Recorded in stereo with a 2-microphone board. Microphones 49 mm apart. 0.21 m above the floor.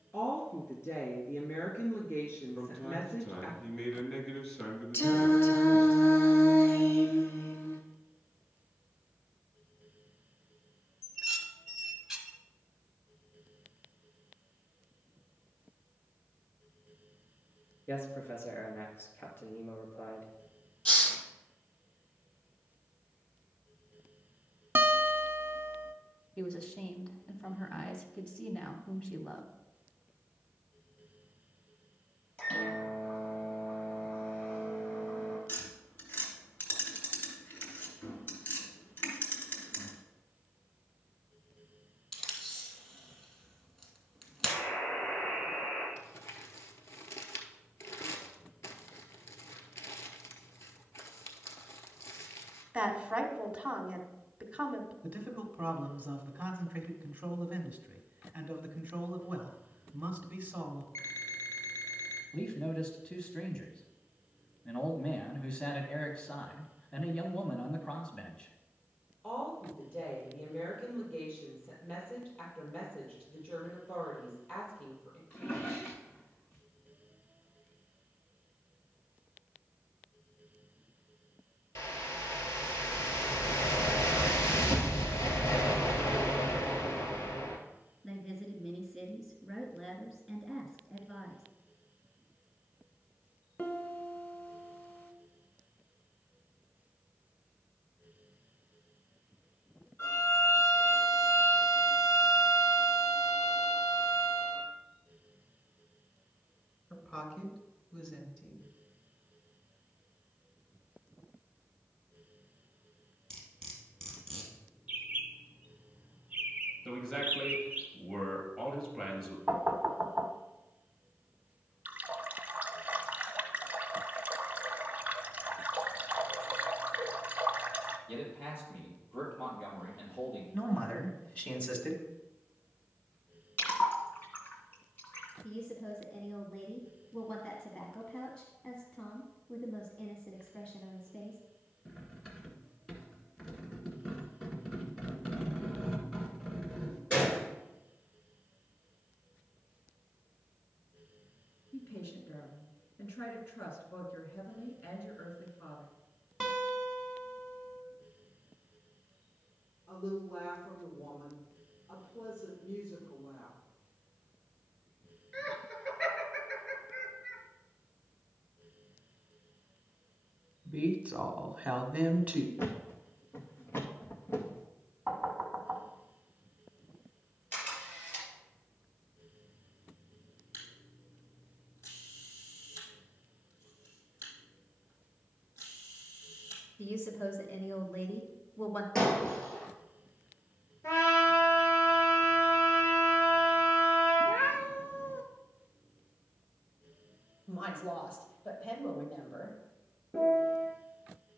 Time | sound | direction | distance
0.1 | a woman speaking | 55° left (ahead or behind) | 3 m
2.5 | a man speaking | 15° left (ahead or behind) | 3.5 m
4.9 | singing | 55° left (ahead or behind) | 1.3 m
11.0 | dishes clattering | 5° right (ahead or behind) | 1.6 m
17.9 | a man speaking | 50° left (ahead or behind) | 3 m
20.9 | a hiss | 15° left (ahead or behind) | 1.5 m
24.8 | a guitar | 50° right (ahead or behind) | 0.5 m
26.4 | a woman speaking | 25° left (ahead or behind) | 1.0 m
32.4 | a microwave | 25° left (ahead or behind) | 4 m
35.5 | tapping | 50° left (ahead or behind) | 2.5 m
42.1 | tape being pulled | 5° left (ahead or behind) | 2.5 m
44.4 | a buzzer | 50° left (ahead or behind) | 5 m
46.0 | crumpling | 70° left (ahead or behind) | 1.1 m
52.7 | a woman speaking | 25° right (ahead or behind) | 1.1 m
55.0 | a man speaking | 30° right (ahead or behind) | 1.0 m
61.0 | an alarm clock | 70° left (ahead or behind) | 1.6 m
62.3 | a man speaking | 20° left (ahead or behind) | 1.0 m
69.2 | a woman speaking | 30° left (ahead or behind) | 4.5 m
75.3 | a drawer | 50° left (ahead or behind) | 4 m
81.8 | a whoosh | 75° left (ahead or behind) | 1.6 m
88.0 | a woman speaking | 5° left (ahead or behind) | 2.5 m
93.6 | a piano | 35° left (ahead or behind) | 1.0 m
100.0 | a violin | 50° left (ahead or behind) | 3.5 m
106.9 | a woman speaking | 15° left (ahead or behind) | 2.5 m
113.3 | cutlery clinking | 15° left (ahead or behind) | 3 m
114.9 | a bird | 25° right (ahead or behind) | 1.7 m
116.8 | a man speaking | 15° left (ahead or behind) | 2.5 m
119.5 | knocking | 25° right (ahead or behind) | 1.1 m
121.8 | a running tap | 30° right (ahead or behind) | 0.7 m
128.1 | a man speaking | 40° left (ahead or behind) | 4.5 m
130.5 | a man speaking | 25° left (ahead or behind) | 1.7 m
133.6 | a splash | 40° left (ahead or behind) | 2.5 m
135.4 | a woman speaking | 20° left (ahead or behind) | 1.4 m
141.8 | cutlery clinking | 15° left (ahead or behind) | 1.7 m
147.1 | a gunshot | 30° left (ahead or behind) | 3 m
151.7 | a woman speaking | 50° left (ahead or behind) | 3 m
156.4 | a guitar | 5° left (ahead or behind) | 1.4 m
159.9 | a woman speaking | 40° left (ahead or behind) | 5 m
165.3 | laughter | 15° left (ahead or behind) | 4 m
170.7 | a woman speaking | 25° right (ahead or behind) | 1.1 m
172.6 | a thud | 50° left (ahead or behind) | 2 m
175.1 | knocking | 20° right (ahead or behind) | 1.4 m
177.5 | a camera shutter | 35° left (ahead or behind) | 3.5 m
180.5 | a camera shutter | 60° left (ahead or behind) | 4 m
186.8 | a woman speaking | 50° left (ahead or behind) | 1.8 m
188.9 | breaking glass | 15° left (ahead or behind) | 4 m
190.8 | a trumpet | 65° left (ahead or behind) | 3.5 m
194.2 | a cat meowing | 40° left (ahead or behind) | 1.3 m
197.5 | a woman speaking | 30° left (ahead or behind) | 4.5 m
200.1 | a piano | 15° left (ahead or behind) | 3.5 m